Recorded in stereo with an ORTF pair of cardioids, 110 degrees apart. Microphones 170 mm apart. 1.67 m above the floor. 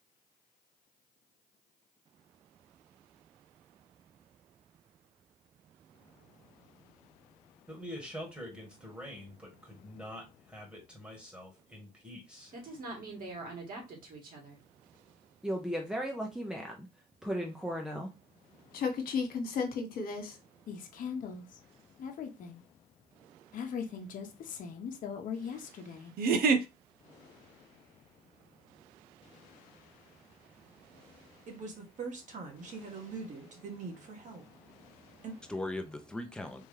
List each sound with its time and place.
7.7 s a man speaking: 10° right, 1.4 m
12.5 s a woman speaking: 55° right, 2.0 m
15.4 s a woman speaking: 5° right, 0.7 m
18.7 s a woman speaking: 60° left, 1.4 m
20.7 s a woman speaking: 55° left, 1.0 m
26.2 s a giggle: 60° right, 0.7 m
31.5 s a woman speaking: 50° right, 1.4 m
35.4 s a man speaking: 5° left, 0.7 m